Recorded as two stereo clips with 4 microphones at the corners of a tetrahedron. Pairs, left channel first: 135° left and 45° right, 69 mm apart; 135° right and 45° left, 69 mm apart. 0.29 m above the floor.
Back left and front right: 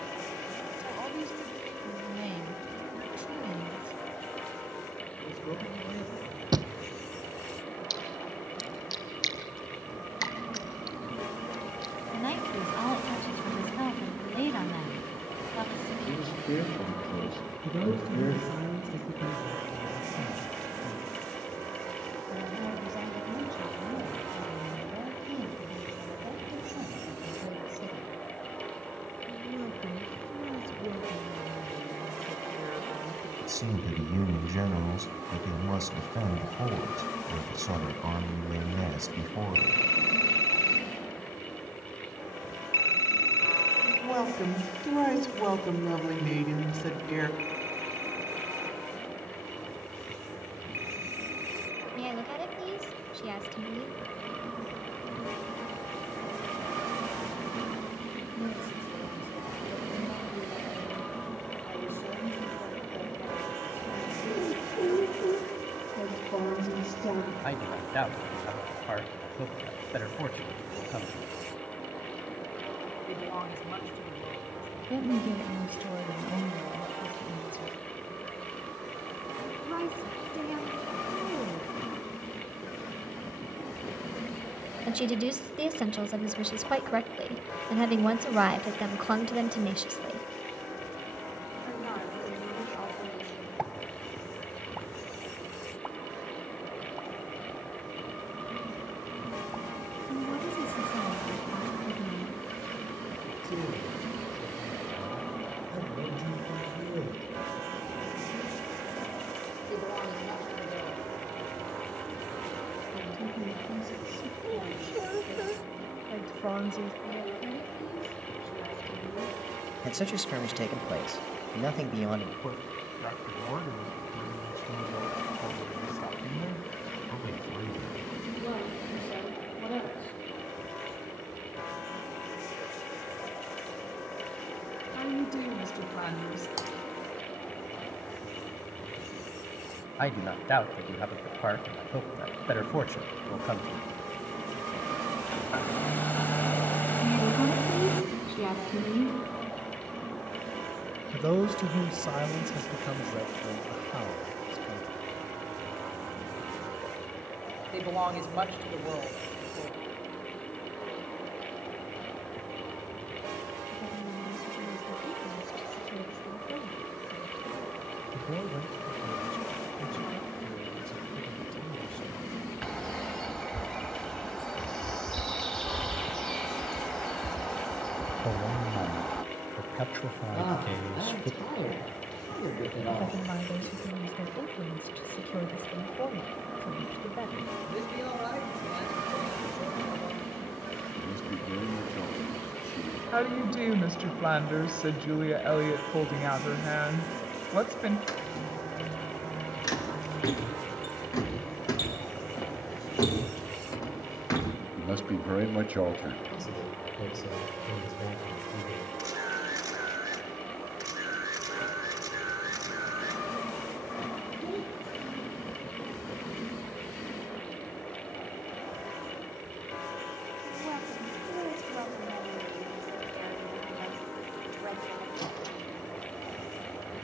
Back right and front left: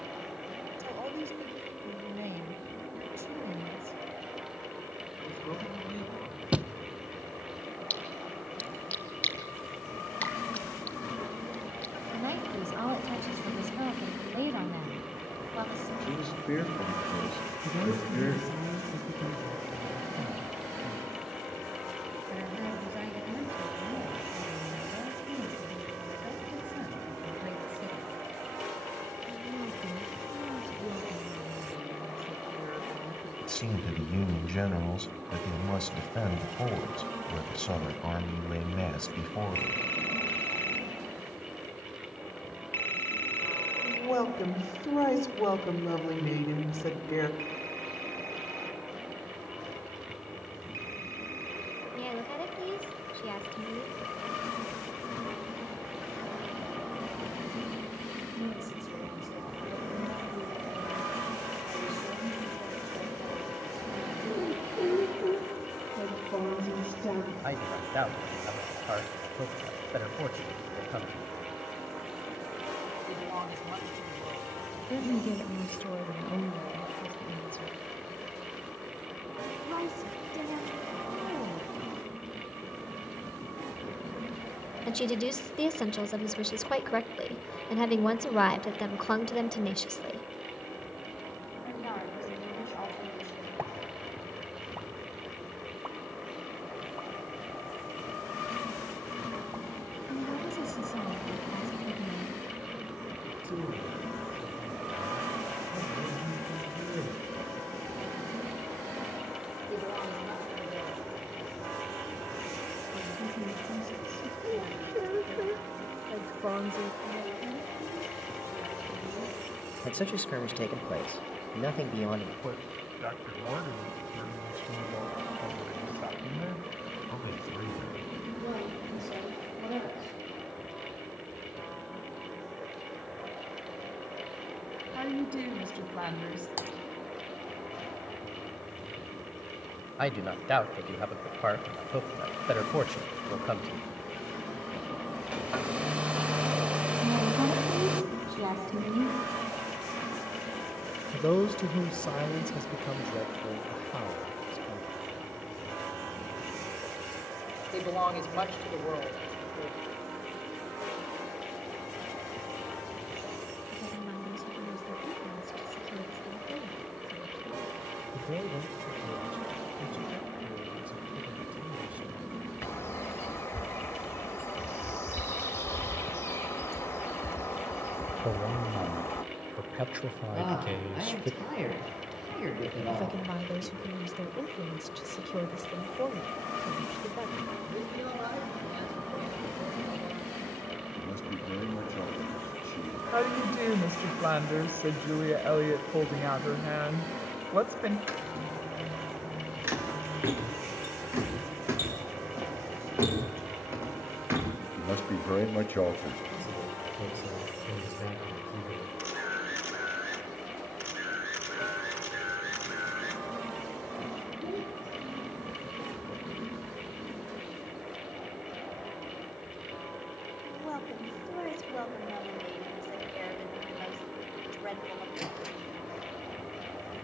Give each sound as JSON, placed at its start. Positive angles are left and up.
{"t": 0.8, "sound": "a woman speaking", "azimuth_deg": 20, "distance_m": 1.9}
{"t": 5.2, "sound": "a man speaking", "azimuth_deg": 155, "distance_m": 3.5}
{"t": 6.5, "sound": "a thud", "azimuth_deg": -25, "distance_m": 0.7}
{"t": 7.9, "sound": "a splash", "azimuth_deg": 160, "distance_m": 2.5}
{"t": 12.1, "sound": "a woman speaking", "azimuth_deg": 80, "distance_m": 2.0}
{"t": 16.0, "sound": "a man speaking", "azimuth_deg": 150, "distance_m": 5.5}
{"t": 17.6, "sound": "a man speaking", "azimuth_deg": 30, "distance_m": 3.0}
{"t": 22.3, "sound": "a woman speaking", "azimuth_deg": -20, "distance_m": 5.5}
{"t": 29.3, "sound": "a woman speaking", "azimuth_deg": 5, "distance_m": 3.5}
{"t": 33.4, "sound": "a man speaking", "azimuth_deg": -60, "distance_m": 1.8}
{"t": 39.5, "sound": "a phone ringing", "azimuth_deg": 170, "distance_m": 1.7}
{"t": 43.8, "sound": "a woman speaking", "azimuth_deg": -160, "distance_m": 1.9}
{"t": 47.4, "sound": "a phone ringing", "azimuth_deg": 10, "distance_m": 3.0}
{"t": 52.0, "sound": "a woman speaking", "azimuth_deg": -105, "distance_m": 0.9}
{"t": 58.4, "sound": "a woman speaking", "azimuth_deg": 80, "distance_m": 8.5}
{"t": 64.2, "sound": "a woman speaking", "azimuth_deg": 155, "distance_m": 7.0}
{"t": 67.4, "sound": "a man speaking", "azimuth_deg": 80, "distance_m": 1.8}
{"t": 73.1, "sound": "a woman speaking", "azimuth_deg": 80, "distance_m": 2.5}
{"t": 74.9, "sound": "a woman speaking", "azimuth_deg": -85, "distance_m": 1.2}
{"t": 79.4, "sound": "a woman speaking", "azimuth_deg": 20, "distance_m": 2.5}
{"t": 84.9, "sound": "a woman speaking", "azimuth_deg": -75, "distance_m": 0.9}
{"t": 91.6, "sound": "a woman speaking", "azimuth_deg": 180, "distance_m": 2.5}
{"t": 93.6, "sound": "a pop", "azimuth_deg": 25, "distance_m": 1.3}
{"t": 100.1, "sound": "a woman speaking", "azimuth_deg": -165, "distance_m": 2.5}
{"t": 103.4, "sound": "a man speaking", "azimuth_deg": -20, "distance_m": 3.5}
{"t": 109.7, "sound": "a woman speaking", "azimuth_deg": 110, "distance_m": 5.5}
{"t": 112.9, "sound": "a woman speaking", "azimuth_deg": -5, "distance_m": 4.5}
{"t": 114.4, "sound": "a woman speaking", "azimuth_deg": 25, "distance_m": 1.0}
{"t": 117.0, "sound": "a woman speaking", "azimuth_deg": 100, "distance_m": 5.0}
{"t": 119.8, "sound": "a man speaking", "azimuth_deg": -120, "distance_m": 1.1}
{"t": 122.4, "sound": "a man speaking", "azimuth_deg": 105, "distance_m": 2.0}
{"t": 127.1, "sound": "a man speaking", "azimuth_deg": -170, "distance_m": 2.0}
{"t": 128.4, "sound": "a woman speaking", "azimuth_deg": 65, "distance_m": 7.5}
{"t": 134.9, "sound": "a woman speaking", "azimuth_deg": 115, "distance_m": 3.0}
{"t": 136.6, "sound": "typing on a keyboard", "azimuth_deg": -10, "distance_m": 1.1}
{"t": 140.0, "sound": "a man speaking", "azimuth_deg": 120, "distance_m": 1.5}
{"t": 145.3, "sound": "a hair dryer", "azimuth_deg": 100, "distance_m": 1.2}
{"t": 147.0, "sound": "a woman speaking", "azimuth_deg": 65, "distance_m": 3.0}
{"t": 151.1, "sound": "a man speaking", "azimuth_deg": -90, "distance_m": 0.9}
{"t": 157.7, "sound": "a woman speaking", "azimuth_deg": -80, "distance_m": 1.6}
{"t": 163.7, "sound": "a woman speaking", "azimuth_deg": 135, "distance_m": 4.0}
{"t": 168.1, "sound": "a man speaking", "azimuth_deg": 75, "distance_m": 1.2}
{"t": 172.6, "sound": "a bird", "azimuth_deg": -150, "distance_m": 1.2}
{"t": 178.2, "sound": "a man speaking", "azimuth_deg": 95, "distance_m": 1.0}
{"t": 180.3, "sound": "a man speaking", "azimuth_deg": 130, "distance_m": 6.0}
{"t": 182.9, "sound": "a woman speaking", "azimuth_deg": 130, "distance_m": 1.0}
{"t": 187.7, "sound": "a man speaking", "azimuth_deg": 45, "distance_m": 5.5}
{"t": 191.0, "sound": "a man speaking", "azimuth_deg": -175, "distance_m": 1.8}
{"t": 193.1, "sound": "a woman speaking", "azimuth_deg": 15, "distance_m": 1.2}
{"t": 198.1, "sound": "footsteps", "azimuth_deg": 105, "distance_m": 4.5}
{"t": 204.8, "sound": "a man speaking", "azimuth_deg": -100, "distance_m": 1.2}
{"t": 206.3, "sound": "a man speaking", "azimuth_deg": 165, "distance_m": 5.5}
{"t": 209.0, "sound": "a camera shutter", "azimuth_deg": -5, "distance_m": 4.5}
{"t": 214.4, "sound": "a child speaking", "azimuth_deg": 45, "distance_m": 4.5}
{"t": 220.4, "sound": "a woman speaking", "azimuth_deg": -50, "distance_m": 1.6}
{"t": 225.2, "sound": "a door slam", "azimuth_deg": 125, "distance_m": 4.5}